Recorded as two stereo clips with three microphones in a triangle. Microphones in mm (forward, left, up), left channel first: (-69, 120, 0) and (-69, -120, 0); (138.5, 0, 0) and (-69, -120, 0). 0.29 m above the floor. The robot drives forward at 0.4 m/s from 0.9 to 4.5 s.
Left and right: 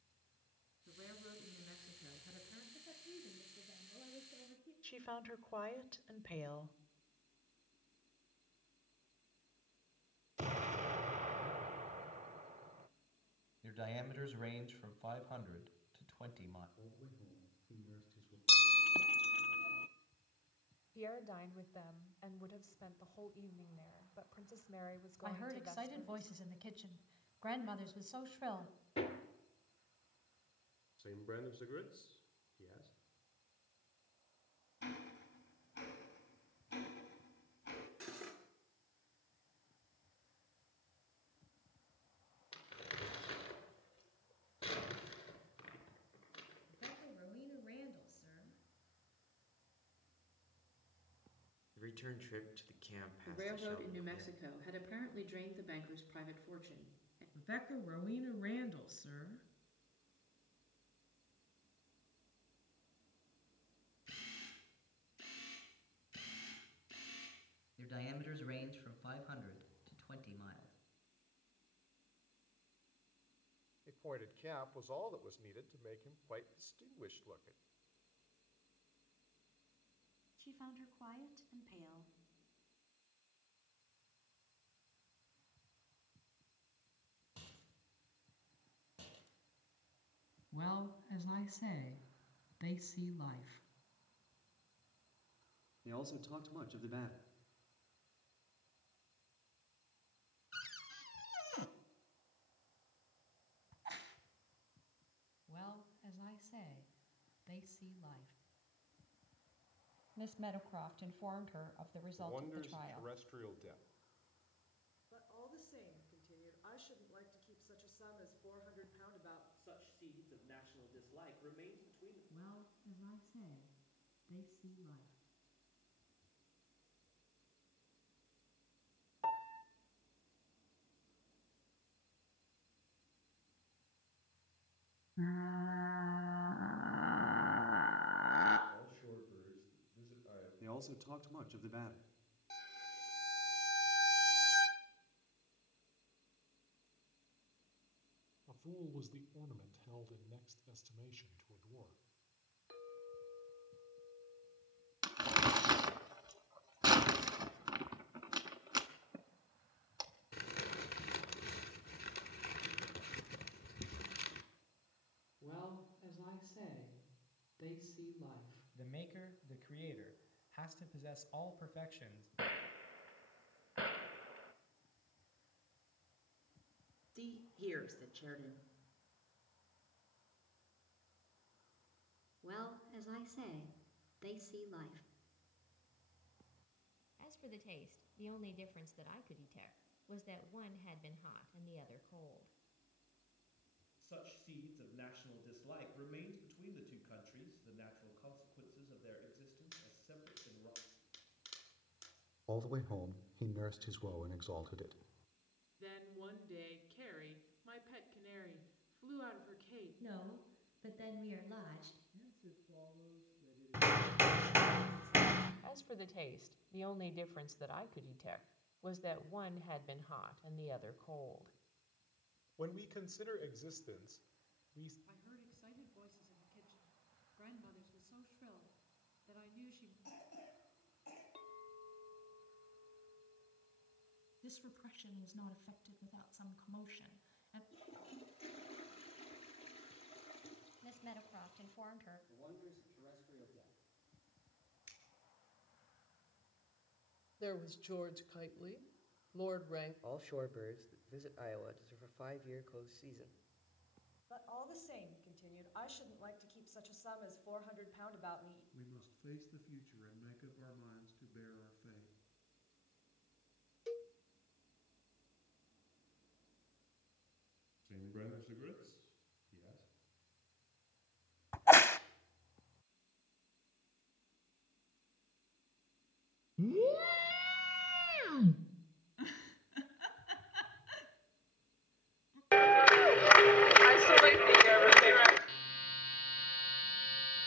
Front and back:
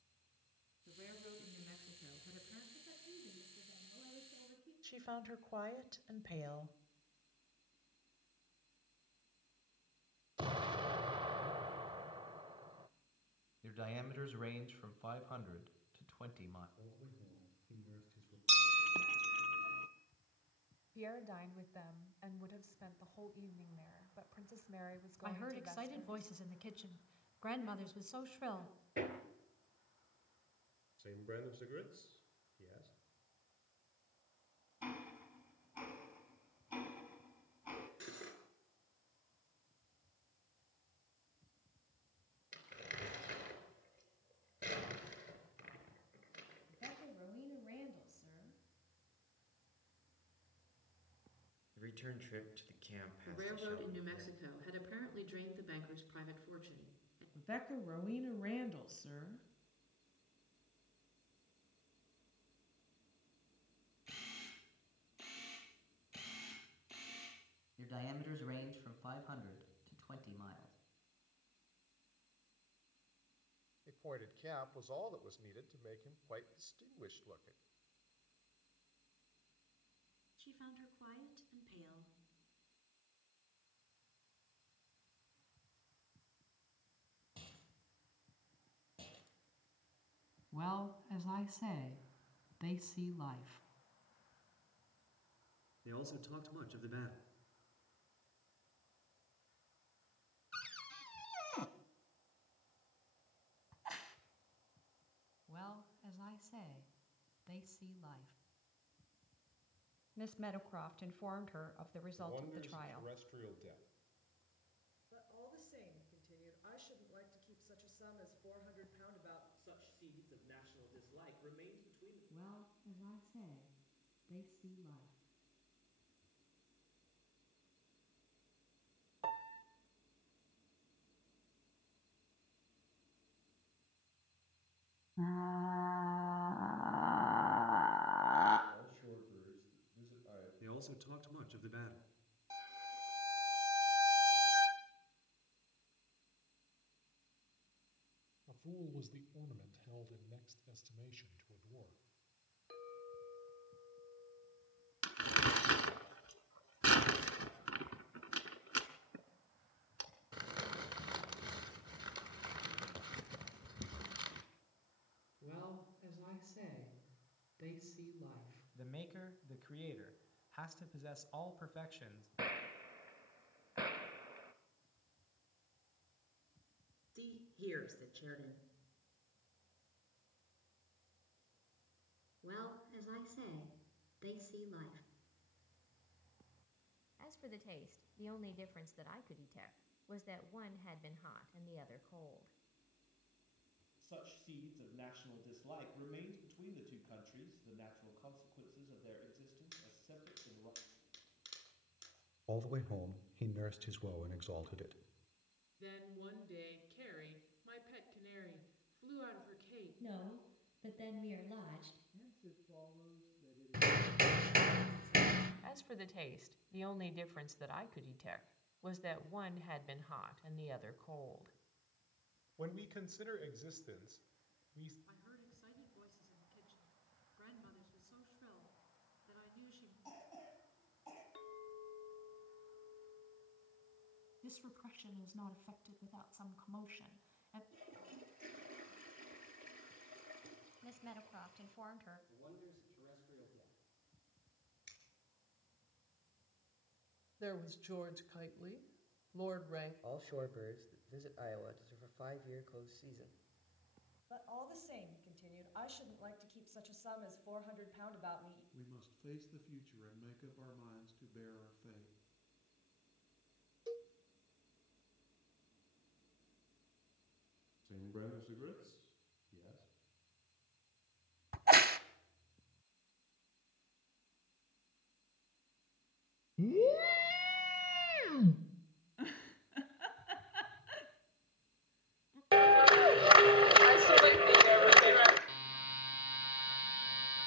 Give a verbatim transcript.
The railroad in New Mexico had apparently... I kept reading this to them while I was on vacation. She found her quiet and pale. Their diameters range from five hundred to twenty miles. Pierre dined with them and would have spent the whole evening there, but Princess Mary was going to I heard excited voices in the kitchen. Grandmother's was so shrill. Same brand of cigarettes? He asked. Rebecca Rowena Randall, sir. The return trip to the camp past the railroad in New Mexico had apparently drained the banker's private fortune. Rebecca Rowena Randall, sir. Their diameters range from five hundred to twenty miles. A pointed cap was all that was needed to make him quite distinguished looking. She found her quiet and pale. Well, as I say, they see life. They also talked much of the battle. Well, as I say, they see life. Miss Meadowcroft informed her of the result of the trial. Of terrestrial death. But all the same, he continued, I shouldn't like to keep such a sum as four hundred pound about. Such seeds of national dislike remains between them. Well, as I say, they see life. They also talked much of the battle. A fool was the ornament held in next estimation to a dwarf. Well, as I say, they see life. The maker, the creator, has to possess all perfections. See here, said Sheridan. Well, as I say, they see life. As for the taste, the only difference that I could detect was that one had been hot and the other cold. Such seeds of national dislike remains between the two countries, the natural consequences of their existence as separate and right. All the way home, he nursed his woe and exalted it. Then one day, Carrie, my pet canary, flew out of her cage. No, but then we are lodged. Hence it follows that it is... As for the taste, the only difference that I could detect was that one had been hot and the other cold. When we consider existence, we... I heard excited voices in the kitchen. Grandmother's was so shrill that I knew she... This repression is not effected without some commotion, and... Miss Meadowcroft informed her. The wonders of terrestrial death. There was George Kitely, Lord Rank. All shorebirds that visit Iowa deserve a five-year closed season. But all the same, he continued, I shouldn't like to keep such a sum as four hundred pound about me. We must face the future and make up our minds to bear our fate. Same brand of cigarettes? He asked.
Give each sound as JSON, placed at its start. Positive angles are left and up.
{"t": 0.9, "sound": "a woman speaking", "azimuth_deg": -105, "distance_m": 3.5}
{"t": 2.7, "sound": "a woman speaking", "azimuth_deg": -170, "distance_m": 5.5}
{"t": 4.8, "sound": "a woman speaking", "azimuth_deg": 165, "distance_m": 1.0}
{"t": 10.4, "sound": "an explosion", "azimuth_deg": -100, "distance_m": 0.6}
{"t": 13.6, "sound": "a man speaking", "azimuth_deg": -75, "distance_m": 1.5}
{"t": 16.8, "sound": "a man speaking", "azimuth_deg": 160, "distance_m": 5.0}
{"t": 18.5, "sound": "a bell", "azimuth_deg": 155, "distance_m": 0.8}
{"t": 20.9, "sound": "a woman speaking", "azimuth_deg": 150, "distance_m": 1.4}
{"t": 25.2, "sound": "a woman speaking", "azimuth_deg": -70, "distance_m": 1.4}
{"t": 29.0, "sound": "hammering", "azimuth_deg": 155, "distance_m": 2.5}
{"t": 31.0, "sound": "a man speaking", "azimuth_deg": 160, "distance_m": 3.0}
{"t": 34.8, "sound": "ticking", "azimuth_deg": 130, "distance_m": 2.0}
{"t": 38.0, "sound": "cutlery clinking", "azimuth_deg": -115, "distance_m": 3.0}
{"t": 42.5, "sound": "crumpling", "azimuth_deg": 155, "distance_m": 4.0}
{"t": 46.7, "sound": "a woman speaking", "azimuth_deg": 135, "distance_m": 4.5}
{"t": 51.8, "sound": "a man speaking", "azimuth_deg": 150, "distance_m": 2.5}
{"t": 53.3, "sound": "a woman speaking", "azimuth_deg": -135, "distance_m": 4.0}
{"t": 57.4, "sound": "a woman speaking", "azimuth_deg": 115, "distance_m": 2.5}
{"t": 64.1, "sound": "a camera shutter", "azimuth_deg": 120, "distance_m": 8.5}
{"t": 67.8, "sound": "a man speaking", "azimuth_deg": 135, "distance_m": 3.0}
{"t": 73.9, "sound": "a man speaking", "azimuth_deg": -150, "distance_m": 0.9}
{"t": 80.4, "sound": "a woman speaking", "azimuth_deg": -165, "distance_m": 2.5}
{"t": 87.4, "sound": "a rattle", "azimuth_deg": -80, "distance_m": 2.5}
{"t": 90.5, "sound": "a woman speaking", "azimuth_deg": 125, "distance_m": 2.0}
{"t": 95.8, "sound": "a man speaking", "azimuth_deg": -160, "distance_m": 2.5}
{"t": 100.5, "sound": "a cupboard door", "azimuth_deg": 115, "distance_m": 0.9}
{"t": 103.7, "sound": "a crack", "azimuth_deg": -60, "distance_m": 1.7}
{"t": 105.5, "sound": "a woman speaking", "azimuth_deg": 120, "distance_m": 1.6}
{"t": 110.2, "sound": "a woman speaking", "azimuth_deg": -55, "distance_m": 1.0}
{"t": 112.2, "sound": "a man speaking", "azimuth_deg": -175, "distance_m": 1.5}
{"t": 115.1, "sound": "a woman speaking", "azimuth_deg": 155, "distance_m": 3.5}
{"t": 119.6, "sound": "a man speaking", "azimuth_deg": 170, "distance_m": 6.5}
{"t": 122.3, "sound": "a woman speaking", "azimuth_deg": 115, "distance_m": 2.5}
{"t": 129.2, "sound": "a piano", "azimuth_deg": -110, "distance_m": 0.8}
{"t": 135.2, "sound": "frying", "azimuth_deg": 110, "distance_m": 1.8}
{"t": 138.7, "sound": "a man speaking", "azimuth_deg": 145, "distance_m": 6.5}
{"t": 140.6, "sound": "a man speaking", "azimuth_deg": -165, "distance_m": 2.0}
{"t": 142.5, "sound": "a violin", "azimuth_deg": 135, "distance_m": 0.9}
{"t": 148.5, "sound": "a man speaking", "azimuth_deg": -130, "distance_m": 1.5}
{"t": 152.7, "sound": "a clink", "azimuth_deg": -110, "distance_m": 1.4}
{"t": 155.0, "sound": "crumpling", "azimuth_deg": -165, "distance_m": 1.0}
{"t": 160.3, "sound": "crumpling", "azimuth_deg": 140, "distance_m": 1.2}
{"t": 165.4, "sound": "a woman speaking", "azimuth_deg": 160, "distance_m": 6.0}
{"t": 168.8, "sound": "a man speaking", "azimuth_deg": 120, "distance_m": 1.4}
{"t": 172.4, "sound": "a gunshot", "azimuth_deg": -75, "distance_m": 1.4}
{"t": 177.2, "sound": "a woman speaking", "azimuth_deg": -115, "distance_m": 3.0}
{"t": 182.4, "sound": "a woman speaking", "azimuth_deg": -115, "distance_m": 3.5}
{"t": 187.2, "sound": "a woman speaking", "azimuth_deg": 95, "distance_m": 1.1}
{"t": 194.0, "sound": "a man speaking", "azimuth_deg": 140, "distance_m": 5.5}
{"t": 199.7, "sound": "a pop", "azimuth_deg": -115, "distance_m": 3.0}
{"t": 202.5, "sound": "a man speaking", "azimuth_deg": -145, "distance_m": 1.1}
{"t": 205.8, "sound": "a woman speaking", "azimuth_deg": -110, "distance_m": 3.0}
{"t": 210.0, "sound": "a woman speaking", "azimuth_deg": -85, "distance_m": 4.0}
{"t": 212.1, "sound": "a man speaking", "azimuth_deg": -65, "distance_m": 5.5}
{"t": 213.7, "sound": "hammering", "azimuth_deg": -165, "distance_m": 1.3}
{"t": 215.6, "sound": "a woman speaking", "azimuth_deg": 125, "distance_m": 0.9}
{"t": 222.6, "sound": "a man speaking", "azimuth_deg": 155, "distance_m": 1.3}
{"t": 225.1, "sound": "a woman speaking", "azimuth_deg": -140, "distance_m": 3.0}
{"t": 230.1, "sound": "a cough", "azimuth_deg": 135, "distance_m": 6.5}
{"t": 231.3, "sound": "a clink", "azimuth_deg": -150, "distance_m": 1.2}
{"t": 234.4, "sound": "a woman speaking", "azimuth_deg": 130, "distance_m": 2.0}
{"t": 237.7, "sound": "a toilet flushing", "azimuth_deg": 155, "distance_m": 1.6}
{"t": 240.8, "sound": "a woman speaking", "azimuth_deg": 120, "distance_m": 1.6}
{"t": 242.3, "sound": "a man speaking", "azimuth_deg": -165, "distance_m": 10.0}
{"t": 244.9, "sound": "scissors", "azimuth_deg": -110, "distance_m": 4.5}
{"t": 247.4, "sound": "a woman speaking", "azimuth_deg": 140, "distance_m": 1.2}
{"t": 250.0, "sound": "a man speaking", "azimuth_deg": -170, "distance_m": 1.0}
{"t": 254.3, "sound": "a woman speaking", "azimuth_deg": 150, "distance_m": 2.0}
{"t": 258.7, "sound": "a man speaking", "azimuth_deg": 120, "distance_m": 3.5}
{"t": 263.9, "sound": "a cowbell", "azimuth_deg": -175, "distance_m": 0.6}
{"t": 267.9, "sound": "a man speaking", "azimuth_deg": -75, "distance_m": 5.5}
{"t": 271.5, "sound": "a crack", "azimuth_deg": 170, "distance_m": 0.6}
{"t": 276.6, "sound": "a scream", "azimuth_deg": -35, "distance_m": 1.0}
{"t": 279.2, "sound": "a giggle", "azimuth_deg": 115, "distance_m": 1.2}
{"t": 282.5, "sound": "a clap", "azimuth_deg": 170, "distance_m": 0.9}
{"t": 285.5, "sound": "a buzzer", "azimuth_deg": 130, "distance_m": 2.0}